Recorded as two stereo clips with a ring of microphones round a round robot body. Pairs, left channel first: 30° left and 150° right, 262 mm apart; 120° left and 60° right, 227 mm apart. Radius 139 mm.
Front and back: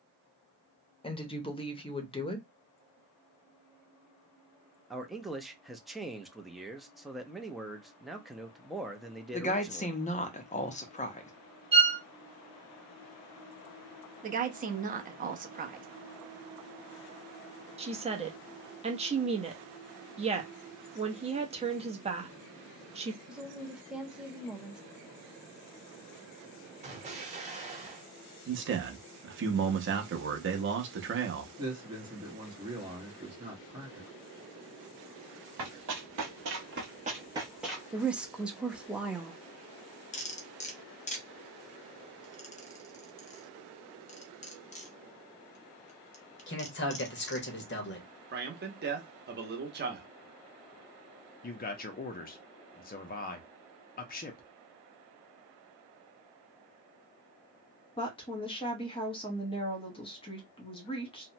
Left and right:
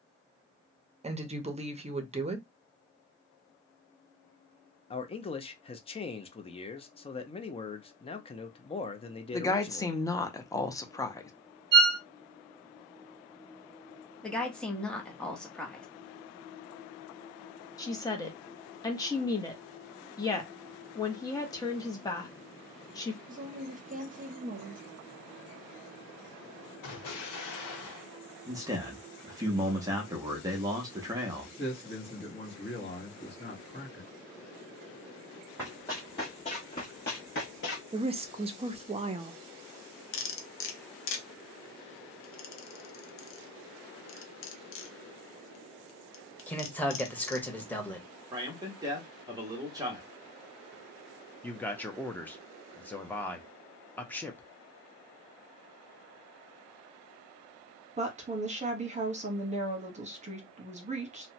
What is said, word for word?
And did you believe he would do it? Our English has changed with the years so that many words now connote more than they did The guide originally. seemed not at all surprised. The guide seemed not at all surprised. She said it, and she mean it. Yet, when he had turned his back, she was only the fancy of a moment. Instead, a few moments afterward, they lost the trail. This Vincent at once realized was not practical. The risk was worthwhile. Kenneth tugged at the skirts of his doublet. Triumphant death of a little child. You've got your orders, and so have I. Up ship. But when the shabby house on the narrow little street was reached,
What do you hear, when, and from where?
1.0 s a woman speaking: 25° right, 0.7 m
4.9 s a man speaking: 120° left, 0.5 m
9.3 s a woman speaking: 60° left, 0.7 m
11.7 s a violin: 85° right, 0.9 m
14.2 s a woman speaking: 160° right, 0.6 m
17.8 s a woman speaking: 175° left, 0.7 m
23.3 s a woman speaking: 65° right, 0.8 m
26.8 s an explosion: 145° left, 0.8 m
28.5 s a man speaking: 130° right, 0.7 m
31.6 s a man speaking: 155° left, 1.3 m
35.6 s running footsteps: 160° right, 1.2 m; by 37.8 s 115° left, 0.8 m
37.9 s a woman speaking: 70° right, 0.5 m
40.1 s cutlery clinking: 95° left, 0.7 m
46.5 s a man speaking: 40° left, 1.1 m
48.3 s a man speaking: 125° right, 0.9 m
51.4 s a man speaking: 45° left, 0.6 m
58.0 s a woman speaking: 25° right, 1.1 m